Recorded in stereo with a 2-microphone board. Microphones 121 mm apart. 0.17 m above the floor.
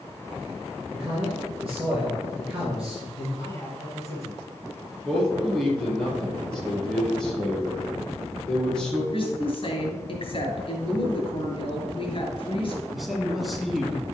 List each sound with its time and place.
0.9 s a man speaking: 10° right (ahead or behind), 3.5 m
3.4 s a man speaking: 25° left (ahead or behind), 4 m
5.0 s a man speaking: 5° left (ahead or behind), 3.5 m
9.1 s a woman speaking: 50° left (ahead or behind), 2.5 m
12.9 s a man speaking: centre (ahead or behind), 1.7 m